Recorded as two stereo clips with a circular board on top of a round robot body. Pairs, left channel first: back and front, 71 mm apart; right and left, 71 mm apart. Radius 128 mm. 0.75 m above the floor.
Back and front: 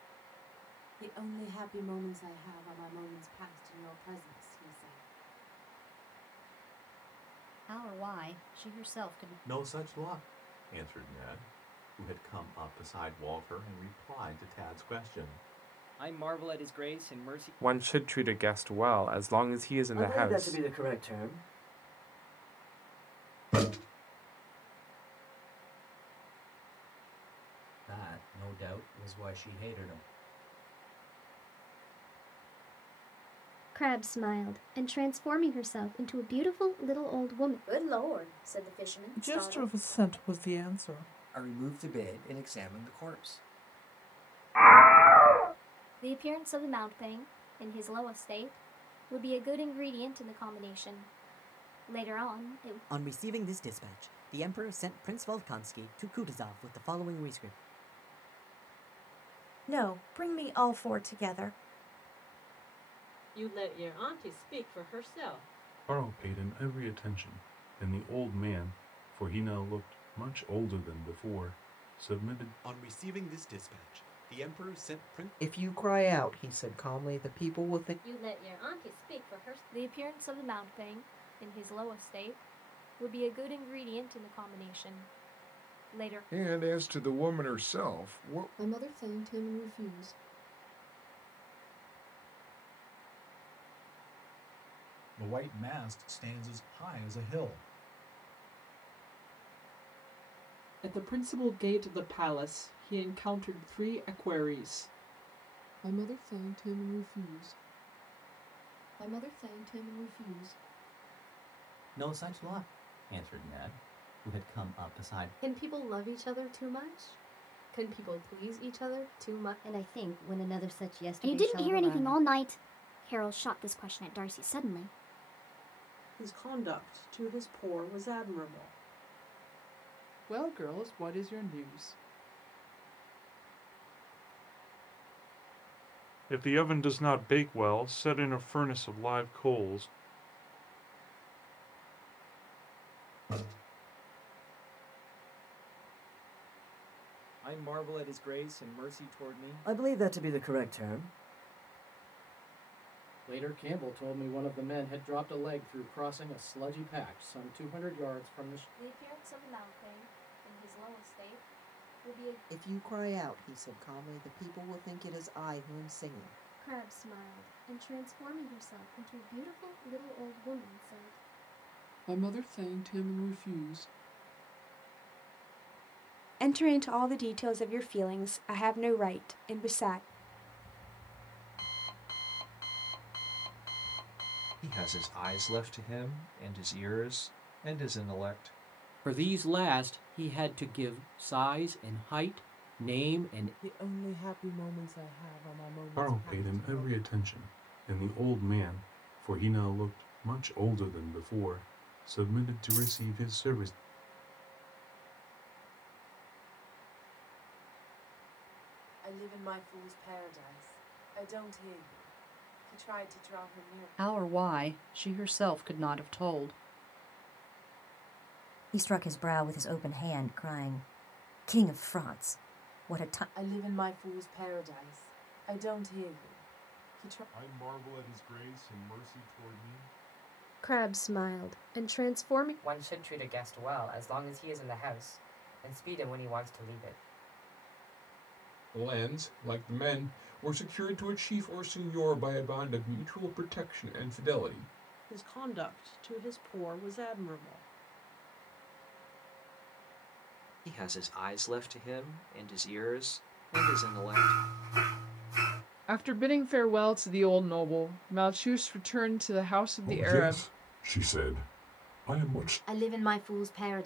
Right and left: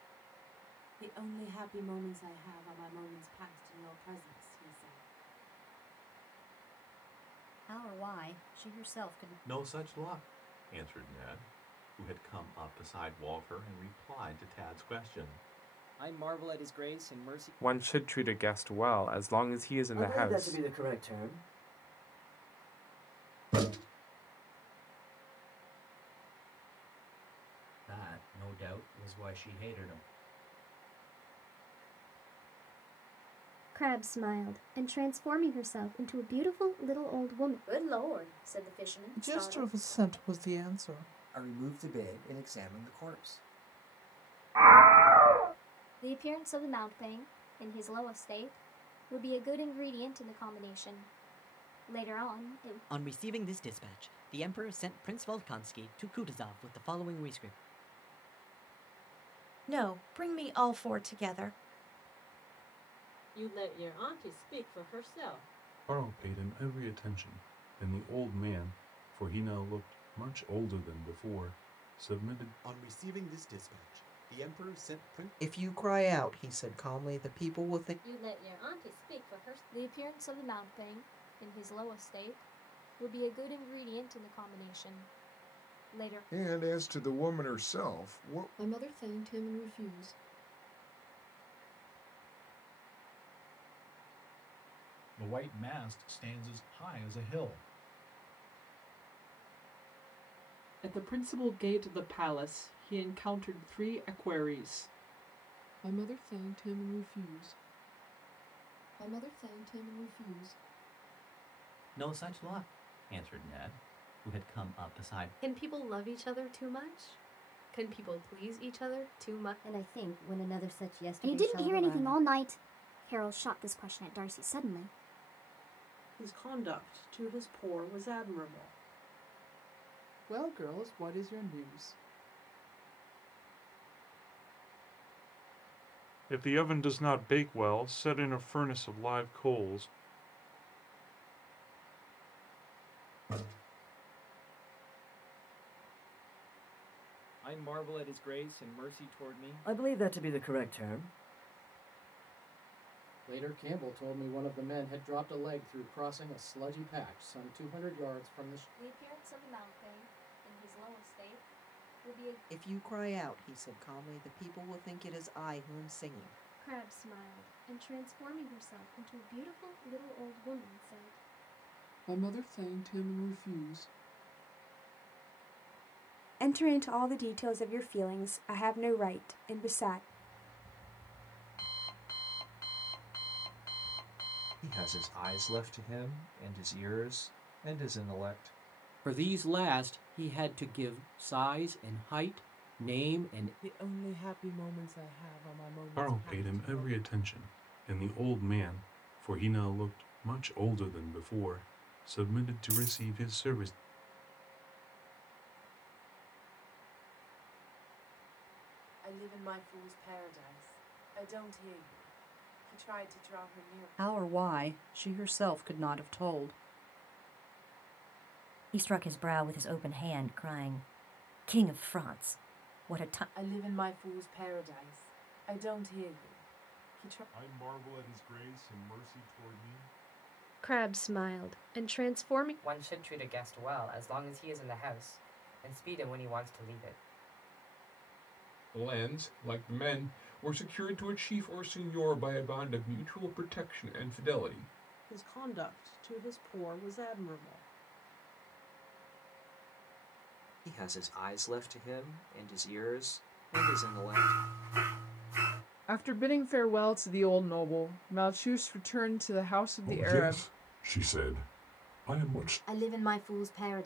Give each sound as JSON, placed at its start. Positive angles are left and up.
{"t": 1.0, "sound": "a woman speaking", "azimuth_deg": 30, "distance_m": 1.9}
{"t": 7.7, "sound": "a woman speaking", "azimuth_deg": -55, "distance_m": 1.1}
{"t": 9.4, "sound": "a man speaking", "azimuth_deg": 20, "distance_m": 1.7}
{"t": 16.0, "sound": "a man speaking", "azimuth_deg": 65, "distance_m": 0.7}
{"t": 17.6, "sound": "a man speaking", "azimuth_deg": -45, "distance_m": 0.6}
{"t": 19.9, "sound": "a man speaking", "azimuth_deg": 75, "distance_m": 1.6}
{"t": 23.5, "sound": "a crack", "azimuth_deg": 80, "distance_m": 0.9}
{"t": 27.9, "sound": "a man speaking", "azimuth_deg": 30, "distance_m": 2.0}
{"t": 33.8, "sound": "a woman speaking", "azimuth_deg": 105, "distance_m": 0.6}
{"t": 37.7, "sound": "a woman speaking", "azimuth_deg": 40, "distance_m": 2.0}
{"t": 39.2, "sound": "a woman speaking", "azimuth_deg": 125, "distance_m": 0.6}
{"t": 41.3, "sound": "a man speaking", "azimuth_deg": 80, "distance_m": 1.6}
{"t": 44.5, "sound": "a scream", "azimuth_deg": 90, "distance_m": 1.4}
{"t": 46.0, "sound": "a woman speaking", "azimuth_deg": -55, "distance_m": 1.2}
{"t": 52.9, "sound": "a man speaking", "azimuth_deg": -15, "distance_m": 0.5}
{"t": 59.7, "sound": "a woman speaking", "azimuth_deg": 170, "distance_m": 0.8}
{"t": 63.4, "sound": "a woman speaking", "azimuth_deg": -100, "distance_m": 1.5}
{"t": 65.9, "sound": "a man speaking", "azimuth_deg": 70, "distance_m": 1.6}
{"t": 72.6, "sound": "a man speaking", "azimuth_deg": 80, "distance_m": 0.9}
{"t": 75.4, "sound": "a woman speaking", "azimuth_deg": -165, "distance_m": 1.0}
{"t": 78.0, "sound": "a woman speaking", "azimuth_deg": 70, "distance_m": 1.7}
{"t": 79.7, "sound": "a woman speaking", "azimuth_deg": -65, "distance_m": 0.7}
{"t": 86.3, "sound": "a man speaking", "azimuth_deg": -60, "distance_m": 0.8}
{"t": 88.6, "sound": "a woman speaking", "azimuth_deg": -10, "distance_m": 1.5}
{"t": 95.2, "sound": "a man speaking", "azimuth_deg": -25, "distance_m": 1.6}
{"t": 100.8, "sound": "a woman speaking", "azimuth_deg": 25, "distance_m": 1.8}
{"t": 105.8, "sound": "a woman speaking", "azimuth_deg": 15, "distance_m": 0.9}
{"t": 109.0, "sound": "a woman speaking", "azimuth_deg": -75, "distance_m": 1.7}
{"t": 112.0, "sound": "a man speaking", "azimuth_deg": -10, "distance_m": 1.4}
{"t": 115.4, "sound": "a woman speaking", "azimuth_deg": 5, "distance_m": 1.4}
{"t": 119.6, "sound": "a woman speaking", "azimuth_deg": -105, "distance_m": 0.8}
{"t": 121.2, "sound": "a woman speaking", "azimuth_deg": 120, "distance_m": 0.5}
{"t": 126.2, "sound": "a woman speaking", "azimuth_deg": 35, "distance_m": 1.8}
{"t": 130.3, "sound": "a woman speaking", "azimuth_deg": 75, "distance_m": 0.8}
{"t": 136.3, "sound": "a man speaking", "azimuth_deg": -140, "distance_m": 0.8}
{"t": 143.3, "sound": "a crack", "azimuth_deg": 40, "distance_m": 0.6}
{"t": 147.4, "sound": "a man speaking", "azimuth_deg": -30, "distance_m": 0.8}
{"t": 149.7, "sound": "a man speaking", "azimuth_deg": -30, "distance_m": 0.7}
{"t": 153.3, "sound": "a man speaking", "azimuth_deg": 60, "distance_m": 1.3}
{"t": 158.8, "sound": "a woman speaking", "azimuth_deg": 30, "distance_m": 1.9}
{"t": 162.5, "sound": "a woman speaking", "azimuth_deg": -5, "distance_m": 0.8}
{"t": 166.6, "sound": "a woman speaking", "azimuth_deg": 20, "distance_m": 1.4}
{"t": 172.1, "sound": "a woman speaking", "azimuth_deg": -80, "distance_m": 1.4}
{"t": 176.4, "sound": "a woman speaking", "azimuth_deg": -110, "distance_m": 0.8}
{"t": 180.1, "sound": "an alarm clock", "azimuth_deg": -135, "distance_m": 0.9}
{"t": 184.6, "sound": "a man speaking", "azimuth_deg": 100, "distance_m": 1.3}
{"t": 189.1, "sound": "a man speaking", "azimuth_deg": 50, "distance_m": 0.8}
{"t": 193.6, "sound": "a woman speaking", "azimuth_deg": -145, "distance_m": 0.7}
{"t": 196.0, "sound": "a man speaking", "azimuth_deg": 5, "distance_m": 1.3}
{"t": 202.7, "sound": "a dropped coin", "azimuth_deg": 35, "distance_m": 2.0}
{"t": 209.0, "sound": "a woman speaking", "azimuth_deg": 40, "distance_m": 2.0}
{"t": 214.0, "sound": "a woman speaking", "azimuth_deg": 60, "distance_m": 0.7}
{"t": 218.7, "sound": "a woman speaking", "azimuth_deg": 150, "distance_m": 0.7}
{"t": 223.3, "sound": "a woman speaking", "azimuth_deg": 30, "distance_m": 1.6}
{"t": 227.3, "sound": "a man speaking", "azimuth_deg": 35, "distance_m": 2.0}
{"t": 230.6, "sound": "a woman speaking", "azimuth_deg": -165, "distance_m": 0.6}
{"t": 232.6, "sound": "a man speaking", "azimuth_deg": 40, "distance_m": 2.0}
{"t": 238.7, "sound": "a man speaking", "azimuth_deg": -25, "distance_m": 1.4}
{"t": 245.1, "sound": "a woman speaking", "azimuth_deg": -100, "distance_m": 1.0}
{"t": 250.7, "sound": "a man speaking", "azimuth_deg": -105, "distance_m": 1.1}
{"t": 253.5, "sound": "hammering", "azimuth_deg": 35, "distance_m": 2.0}
{"t": 255.9, "sound": "a woman speaking", "azimuth_deg": -70, "distance_m": 0.6}
{"t": 259.9, "sound": "a man speaking", "azimuth_deg": 30, "distance_m": 2.0}
{"t": 262.7, "sound": "a woman speaking", "azimuth_deg": -105, "distance_m": 1.2}